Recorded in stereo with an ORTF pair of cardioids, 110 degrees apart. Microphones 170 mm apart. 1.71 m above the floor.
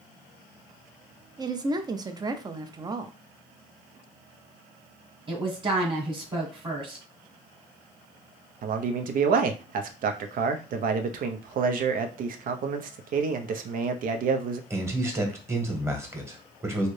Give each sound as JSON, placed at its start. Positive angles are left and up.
{"t": 1.4, "sound": "a woman speaking", "azimuth_deg": -25, "distance_m": 0.6}
{"t": 5.3, "sound": "a woman speaking", "azimuth_deg": -25, "distance_m": 1.3}
{"t": 8.6, "sound": "a man speaking", "azimuth_deg": -60, "distance_m": 0.7}
{"t": 14.7, "sound": "a man speaking", "azimuth_deg": -15, "distance_m": 1.2}